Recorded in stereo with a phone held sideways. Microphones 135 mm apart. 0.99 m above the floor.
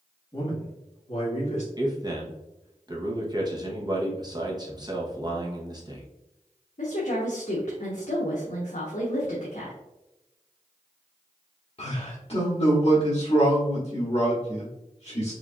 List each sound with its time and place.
0.3 s a man speaking: 30° left (ahead or behind), 1.5 m; by 1.7 s 55° left (ahead or behind), 1.6 m
1.8 s a man speaking: 30° right (ahead or behind), 0.9 m
6.8 s a woman speaking: 65° left (ahead or behind), 1.0 m
11.8 s a man speaking: 45° left (ahead or behind), 1.3 m